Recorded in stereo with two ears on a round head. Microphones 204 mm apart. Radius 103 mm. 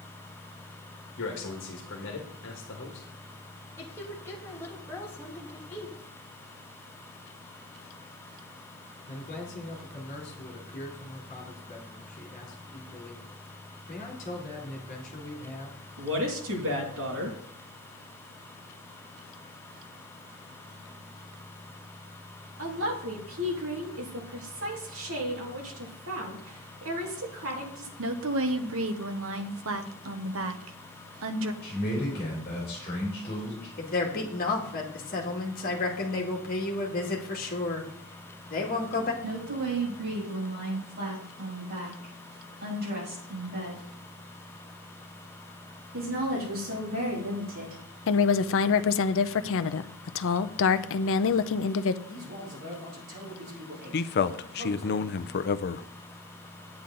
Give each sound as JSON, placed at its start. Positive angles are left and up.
{"t": 1.2, "sound": "a man speaking", "side_deg": 55, "distance_m": 1.6}
{"t": 3.8, "sound": "a woman speaking", "side_deg": 10, "distance_m": 1.5}
{"t": 9.1, "sound": "a man speaking", "side_deg": 35, "distance_m": 3.5}
{"t": 16.0, "sound": "a woman speaking", "side_deg": -70, "distance_m": 2.5}
{"t": 22.6, "sound": "a woman speaking", "side_deg": -60, "distance_m": 2.5}
{"t": 28.0, "sound": "a woman speaking", "side_deg": -60, "distance_m": 1.0}
{"t": 31.6, "sound": "a man speaking", "side_deg": 25, "distance_m": 3.5}
{"t": 33.8, "sound": "a woman speaking", "side_deg": 40, "distance_m": 2.0}
{"t": 39.2, "sound": "a woman speaking", "side_deg": -45, "distance_m": 7.0}
{"t": 45.9, "sound": "a woman speaking", "side_deg": -60, "distance_m": 3.5}
{"t": 48.1, "sound": "a woman speaking", "side_deg": 60, "distance_m": 0.6}
{"t": 52.1, "sound": "a man speaking", "side_deg": -45, "distance_m": 4.0}
{"t": 53.9, "sound": "a man speaking", "side_deg": 50, "distance_m": 0.6}